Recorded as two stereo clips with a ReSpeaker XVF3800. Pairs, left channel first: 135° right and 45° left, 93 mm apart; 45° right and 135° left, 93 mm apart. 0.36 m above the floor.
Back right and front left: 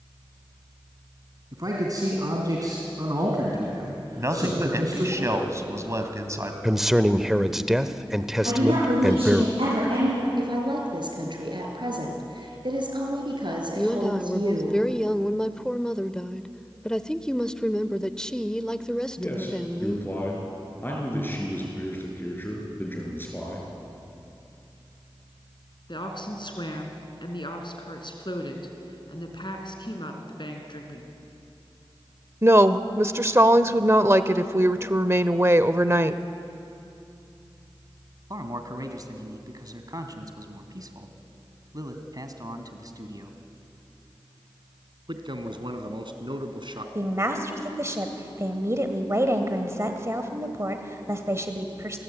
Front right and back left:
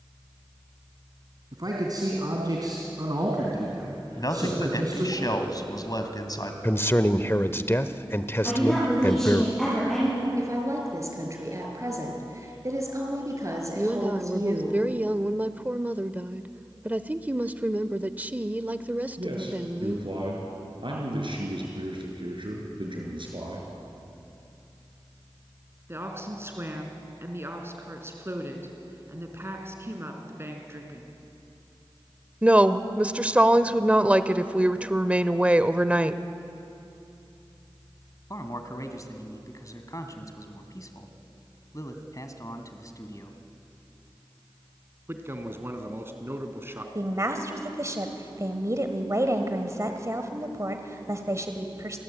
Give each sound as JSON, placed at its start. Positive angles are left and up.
{"t": 1.5, "sound": "a man speaking", "azimuth_deg": 90, "distance_m": 3.0}
{"t": 4.2, "sound": "a man speaking", "azimuth_deg": -10, "distance_m": 2.5}
{"t": 6.6, "sound": "a man speaking", "azimuth_deg": -35, "distance_m": 1.0}
{"t": 8.4, "sound": "a woman speaking", "azimuth_deg": 45, "distance_m": 8.0}
{"t": 10.4, "sound": "a woman speaking", "azimuth_deg": 80, "distance_m": 5.5}
{"t": 13.8, "sound": "a woman speaking", "azimuth_deg": 160, "distance_m": 0.8}
{"t": 19.2, "sound": "a man speaking", "azimuth_deg": 160, "distance_m": 6.0}
{"t": 25.9, "sound": "a woman speaking", "azimuth_deg": -165, "distance_m": 3.5}
{"t": 32.4, "sound": "a woman speaking", "azimuth_deg": 75, "distance_m": 1.0}
{"t": 38.3, "sound": "a man speaking", "azimuth_deg": 0, "distance_m": 2.5}
{"t": 45.1, "sound": "a man speaking", "azimuth_deg": 70, "distance_m": 2.5}
{"t": 47.0, "sound": "a woman speaking", "azimuth_deg": 95, "distance_m": 1.8}